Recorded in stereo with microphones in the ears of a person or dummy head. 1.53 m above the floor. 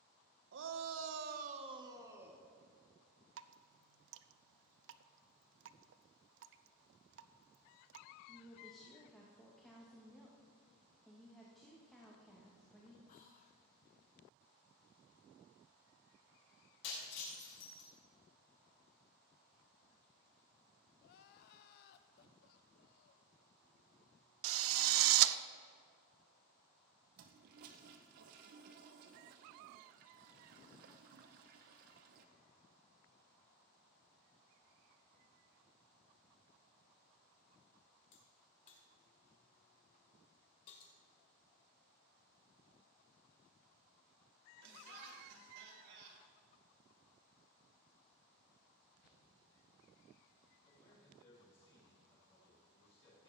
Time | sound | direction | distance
0.5 | a shout | 60° right (ahead or behind) | 0.9 m
3.4 | dripping | 65° right (ahead or behind) | 0.5 m
8.3 | a woman speaking | centre (ahead or behind) | 1.6 m
13.1 | whispering | 50° left (ahead or behind) | 1.3 m
16.8 | breaking glass | 65° left (ahead or behind) | 4 m
21.0 | crying | 55° left (ahead or behind) | 0.6 m
24.4 | a drill | 70° right (ahead or behind) | 0.5 m
27.2 | a toilet flushing | 55° right (ahead or behind) | 0.8 m
38.1 | a crack | 40° left (ahead or behind) | 1.7 m
44.6 | laughter | 65° right (ahead or behind) | 3 m
49.0 | a whoosh | 60° left (ahead or behind) | 4.5 m
50.6 | a man speaking | 30° left (ahead or behind) | 3.5 m